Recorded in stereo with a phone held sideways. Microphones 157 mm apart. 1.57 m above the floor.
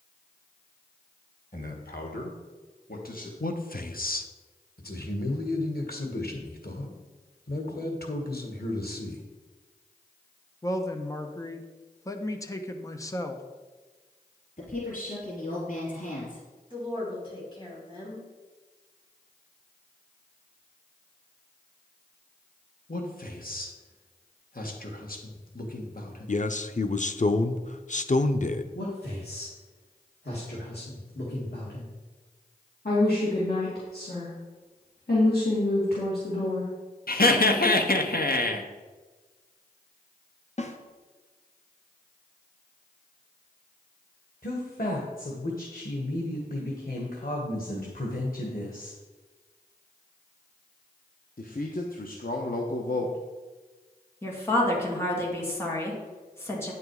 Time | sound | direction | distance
1.5 | a man speaking | 55° left (ahead or behind) | 1.6 m
3.4 | a man speaking | 60° left (ahead or behind) | 0.8 m
4.8 | a man speaking | 70° left (ahead or behind) | 1.6 m
10.6 | a man speaking | 20° left (ahead or behind) | 0.8 m
14.6 | a woman speaking | 55° left (ahead or behind) | 3 m
16.7 | a woman speaking | 30° left (ahead or behind) | 4 m
22.9 | a man speaking | 60° left (ahead or behind) | 1.7 m
26.3 | a man speaking | 50° left (ahead or behind) | 0.6 m
28.8 | a man speaking | 85° left | 2 m
32.9 | a woman speaking | 70° left (ahead or behind) | 2.5 m
37.1 | laughter | 65° left (ahead or behind) | 0.9 m
40.6 | a snare drum | 40° left (ahead or behind) | 0.8 m
44.4 | a woman speaking | 60° left (ahead or behind) | 1.4 m
51.4 | a man speaking | 60° left (ahead or behind) | 0.9 m
54.2 | a woman speaking | 15° left (ahead or behind) | 2 m